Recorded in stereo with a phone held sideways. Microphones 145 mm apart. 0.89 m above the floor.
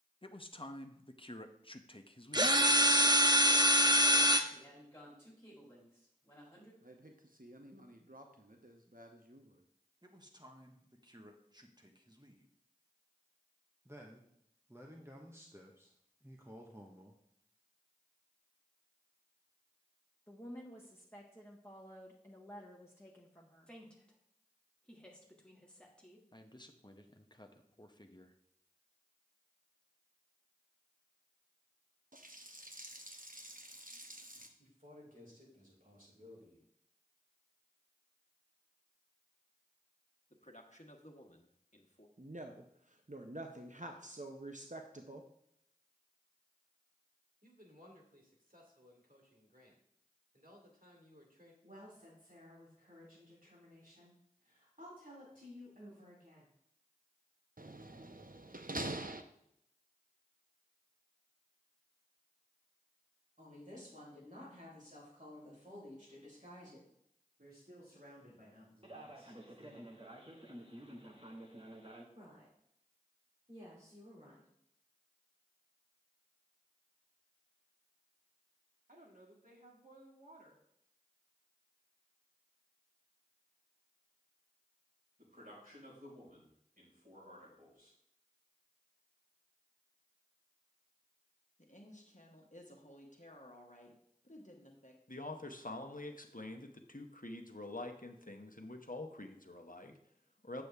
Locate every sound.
0.2 s a man speaking: 35° left (ahead or behind), 0.6 m
2.3 s a drill: 30° right (ahead or behind), 0.6 m
4.5 s a man speaking: 20° left (ahead or behind), 4.5 m
6.8 s a man speaking: 70° right (ahead or behind), 0.8 m
10.0 s a man speaking: 30° right (ahead or behind), 1.0 m
13.8 s a man speaking: 15° right (ahead or behind), 0.8 m
20.3 s a woman speaking: 15° left (ahead or behind), 1.0 m
23.7 s a woman speaking: 5° left (ahead or behind), 1.6 m
26.3 s a man speaking: 30° left (ahead or behind), 0.8 m
32.1 s a running tap: 65° right (ahead or behind), 0.7 m
34.6 s a man speaking: 65° right (ahead or behind), 3.5 m
40.3 s a man speaking: 50° left (ahead or behind), 1.2 m
42.2 s a woman speaking: 55° right (ahead or behind), 0.6 m
47.4 s a man speaking: 75° right (ahead or behind), 2 m
51.6 s a woman speaking: 70° right (ahead or behind), 3 m
57.6 s a door slam: 70° right (ahead or behind), 0.5 m
63.4 s a woman speaking: 60° right (ahead or behind), 4 m
67.4 s a man speaking: 80° right, 2.5 m
68.8 s a man speaking: 40° right (ahead or behind), 1.5 m
72.2 s a woman speaking: 40° right (ahead or behind), 2.5 m
78.9 s a woman speaking: 70° right (ahead or behind), 2 m
85.2 s a man speaking: 70° right (ahead or behind), 4.5 m
91.6 s a woman speaking: 55° left (ahead or behind), 1.1 m
95.1 s a man speaking: 65° left (ahead or behind), 0.9 m